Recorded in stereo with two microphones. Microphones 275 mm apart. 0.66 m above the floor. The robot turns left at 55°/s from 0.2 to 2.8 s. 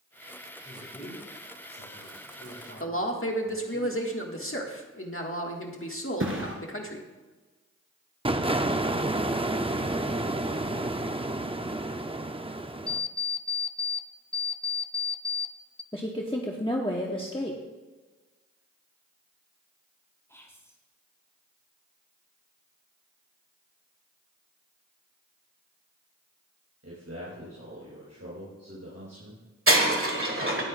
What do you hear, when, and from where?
0.7 s a man speaking: 15° left (ahead or behind), 4 m; by 3.8 s 45° left (ahead or behind), 4 m
2.8 s a man speaking: 50° left (ahead or behind), 1.6 m
6.2 s a thud: 50° right (ahead or behind), 2 m
8.2 s an explosion: 20° right (ahead or behind), 0.6 m
12.9 s an alarm clock: 20° left (ahead or behind), 0.7 m
15.9 s a woman speaking: 20° left (ahead or behind), 1.0 m
20.3 s whispering: 10° left (ahead or behind), 2.5 m
26.8 s a man speaking: 65° right (ahead or behind), 4 m
29.7 s breaking glass: 50° right (ahead or behind), 1.6 m